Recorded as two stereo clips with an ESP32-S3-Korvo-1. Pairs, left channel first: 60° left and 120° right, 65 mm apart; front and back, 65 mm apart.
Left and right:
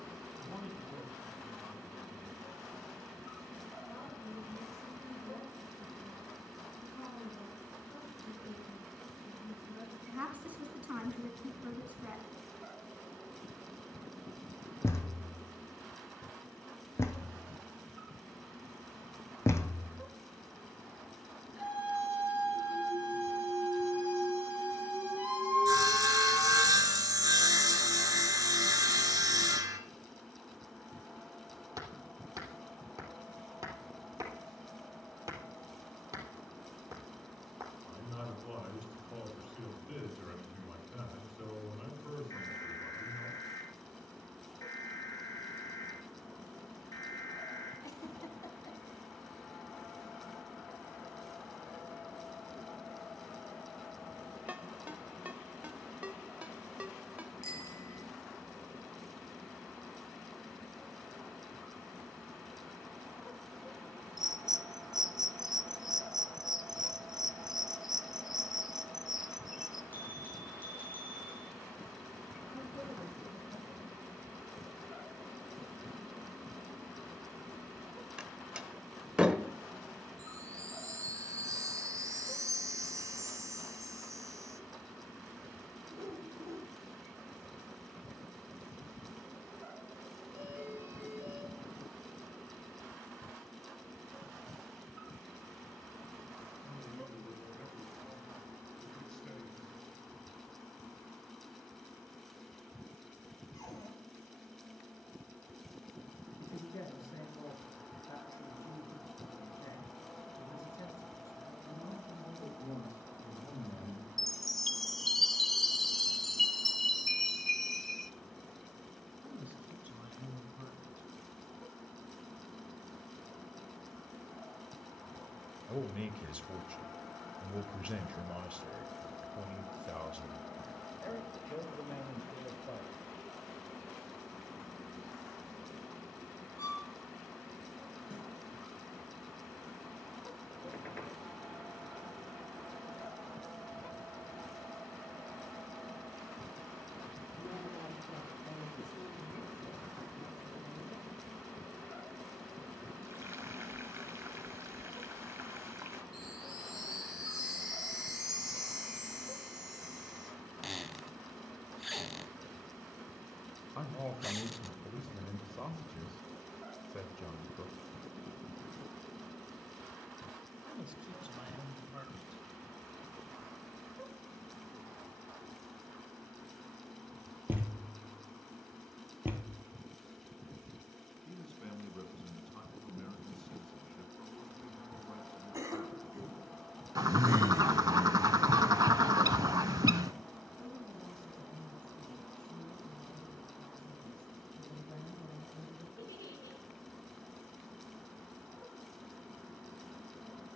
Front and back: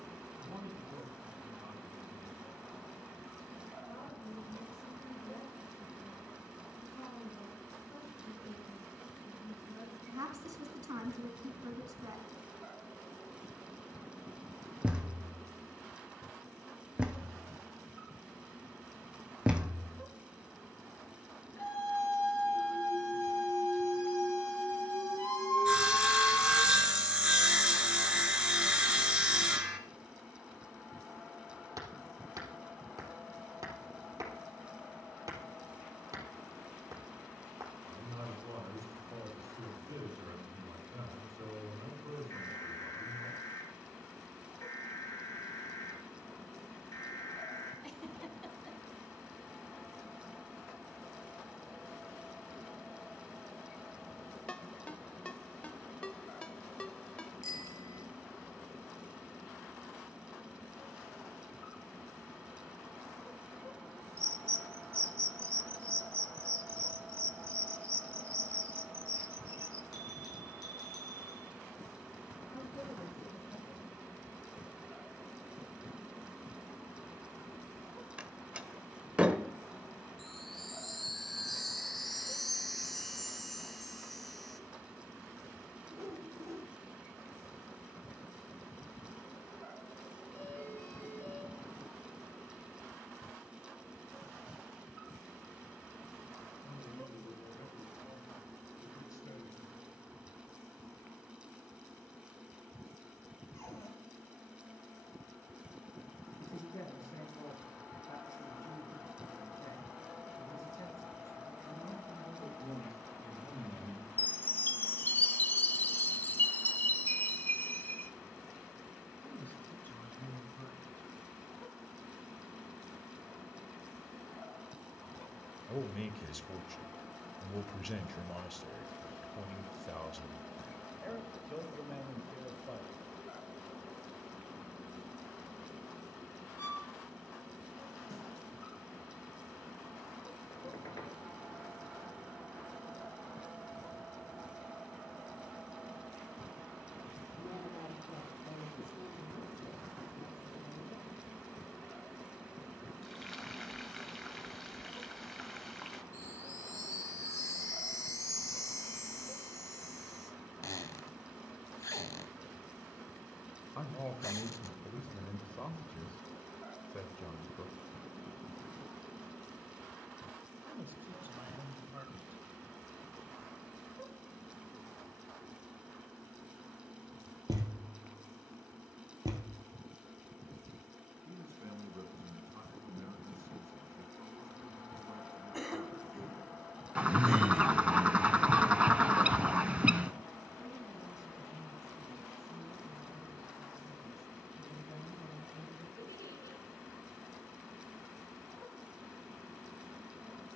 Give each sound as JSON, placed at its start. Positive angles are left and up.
{"t": 0.4, "sound": "a man speaking", "azimuth_deg": 160, "distance_m": 3.0}
{"t": 3.8, "sound": "a woman speaking", "azimuth_deg": 30, "distance_m": 3.5}
{"t": 10.1, "sound": "a woman speaking", "azimuth_deg": 180, "distance_m": 2.5}
{"t": 14.8, "sound": "a thud", "azimuth_deg": 105, "distance_m": 1.3}
{"t": 21.6, "sound": "a scream", "azimuth_deg": -45, "distance_m": 4.0}
{"t": 25.6, "sound": "sawing", "azimuth_deg": -105, "distance_m": 2.0}
{"t": 31.8, "sound": "hammering", "azimuth_deg": -150, "distance_m": 3.5}
{"t": 37.9, "sound": "a man speaking", "azimuth_deg": 165, "distance_m": 4.0}
{"t": 42.3, "sound": "an alarm", "azimuth_deg": 30, "distance_m": 6.0}
{"t": 47.8, "sound": "a giggle", "azimuth_deg": 85, "distance_m": 1.3}
{"t": 54.5, "sound": "a ringtone", "azimuth_deg": -65, "distance_m": 0.5}
{"t": 57.4, "sound": "a bicycle bell", "azimuth_deg": 25, "distance_m": 4.0}
{"t": 64.2, "sound": "a bird", "azimuth_deg": 160, "distance_m": 0.8}
{"t": 69.9, "sound": "a bell", "azimuth_deg": 0, "distance_m": 3.5}
{"t": 72.5, "sound": "a woman speaking", "azimuth_deg": 35, "distance_m": 6.0}
{"t": 78.2, "sound": "a door slam", "azimuth_deg": -165, "distance_m": 0.9}
{"t": 80.2, "sound": "a chime", "azimuth_deg": -85, "distance_m": 1.1}
{"t": 85.9, "sound": "a whoosh", "azimuth_deg": -145, "distance_m": 2.5}
{"t": 90.3, "sound": "a doorbell", "azimuth_deg": -55, "distance_m": 4.5}
{"t": 96.6, "sound": "a man speaking", "azimuth_deg": -15, "distance_m": 5.5}
{"t": 103.5, "sound": "a cupboard door", "azimuth_deg": 35, "distance_m": 5.0}
{"t": 106.4, "sound": "a man speaking", "azimuth_deg": 20, "distance_m": 4.5}
{"t": 111.7, "sound": "a man speaking", "azimuth_deg": 20, "distance_m": 6.0}
{"t": 114.2, "sound": "a chime", "azimuth_deg": -20, "distance_m": 0.7}
{"t": 119.2, "sound": "a woman speaking", "azimuth_deg": -60, "distance_m": 3.5}
{"t": 125.7, "sound": "a man speaking", "azimuth_deg": -80, "distance_m": 0.9}
{"t": 131.0, "sound": "a man speaking", "azimuth_deg": 75, "distance_m": 1.4}
{"t": 136.6, "sound": "a violin", "azimuth_deg": 30, "distance_m": 3.5}
{"t": 138.1, "sound": "a snare drum", "azimuth_deg": 170, "distance_m": 3.5}
{"t": 140.5, "sound": "a squeak", "azimuth_deg": 0, "distance_m": 2.0}
{"t": 147.3, "sound": "a woman speaking", "azimuth_deg": 5, "distance_m": 5.0}
{"t": 153.0, "sound": "frying", "azimuth_deg": -85, "distance_m": 1.2}
{"t": 156.1, "sound": "a chime", "azimuth_deg": -35, "distance_m": 5.0}
{"t": 160.6, "sound": "a squeak", "azimuth_deg": -30, "distance_m": 0.7}
{"t": 163.8, "sound": "a man speaking", "azimuth_deg": -10, "distance_m": 1.0}
{"t": 170.7, "sound": "a woman speaking", "azimuth_deg": -175, "distance_m": 1.1}
{"t": 177.5, "sound": "a thud", "azimuth_deg": -175, "distance_m": 1.5}
{"t": 181.2, "sound": "a man speaking", "azimuth_deg": 145, "distance_m": 2.5}
{"t": 185.5, "sound": "a cough", "azimuth_deg": -95, "distance_m": 2.5}
{"t": 186.9, "sound": "a bird", "azimuth_deg": -110, "distance_m": 0.6}
{"t": 190.6, "sound": "a woman speaking", "azimuth_deg": -5, "distance_m": 1.9}
{"t": 196.0, "sound": "a giggle", "azimuth_deg": 25, "distance_m": 7.5}